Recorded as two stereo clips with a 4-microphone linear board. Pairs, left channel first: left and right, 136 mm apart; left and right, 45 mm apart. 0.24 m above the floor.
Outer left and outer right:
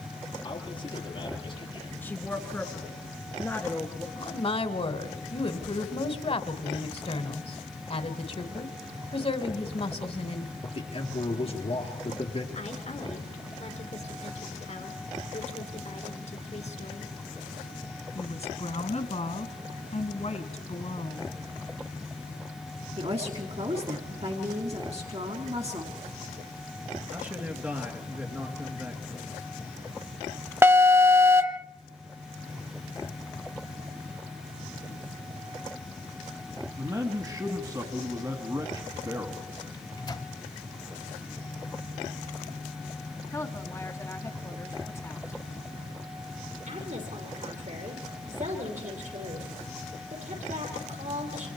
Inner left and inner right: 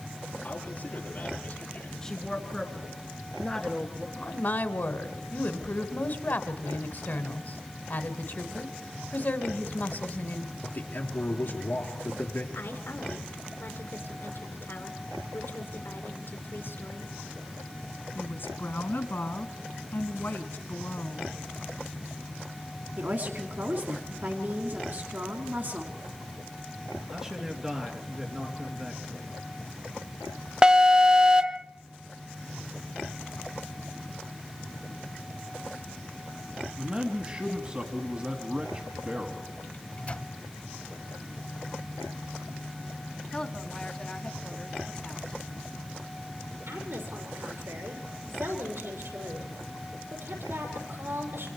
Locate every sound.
0.4 s a man speaking: 40° left (ahead or behind), 7 m
2.0 s a woman speaking: 15° left (ahead or behind), 3.5 m
4.2 s a woman speaking: 45° left (ahead or behind), 1.5 m
10.6 s a man speaking: 45° left (ahead or behind), 4 m
12.6 s a woman speaking: 60° left (ahead or behind), 3.5 m
18.1 s a woman speaking: 55° left (ahead or behind), 2 m
23.0 s a woman speaking: 50° right (ahead or behind), 2.5 m
27.1 s a man speaking: 15° right (ahead or behind), 3 m
30.6 s an alarm: 20° right (ahead or behind), 0.6 m
36.8 s a man speaking: 25° right (ahead or behind), 1.6 m
39.7 s a microwave: 35° left (ahead or behind), 1.0 m
43.3 s a woman speaking: 20° left (ahead or behind), 2.0 m
46.7 s a woman speaking: 70° right (ahead or behind), 6.5 m